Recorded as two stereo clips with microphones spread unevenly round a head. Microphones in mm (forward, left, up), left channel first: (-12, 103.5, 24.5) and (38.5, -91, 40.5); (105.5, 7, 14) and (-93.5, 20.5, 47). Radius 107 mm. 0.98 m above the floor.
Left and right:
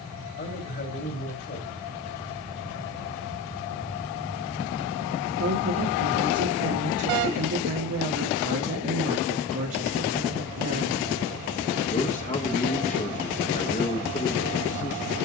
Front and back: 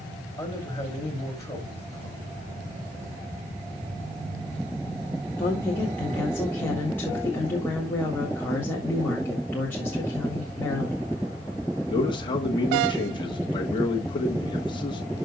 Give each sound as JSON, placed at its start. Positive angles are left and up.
{"t": 0.4, "sound": "a man speaking", "azimuth_deg": 70, "distance_m": 3.0}
{"t": 5.4, "sound": "a woman speaking", "azimuth_deg": -80, "distance_m": 1.7}
{"t": 11.9, "sound": "a man speaking", "azimuth_deg": 55, "distance_m": 1.3}